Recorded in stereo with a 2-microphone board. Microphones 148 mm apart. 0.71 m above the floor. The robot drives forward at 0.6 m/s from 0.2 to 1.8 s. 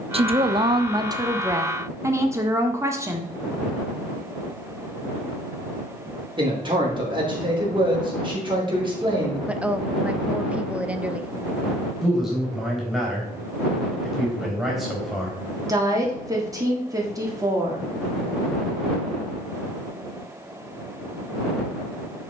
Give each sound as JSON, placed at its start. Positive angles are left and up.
{"t": 0.1, "sound": "a woman speaking", "side_deg": -40, "distance_m": 0.7}
{"t": 6.4, "sound": "a man speaking", "side_deg": -30, "distance_m": 2.5}
{"t": 9.5, "sound": "a woman speaking", "side_deg": -10, "distance_m": 0.6}
{"t": 12.0, "sound": "a man speaking", "side_deg": 0, "distance_m": 3.0}
{"t": 15.7, "sound": "a woman speaking", "side_deg": -25, "distance_m": 1.8}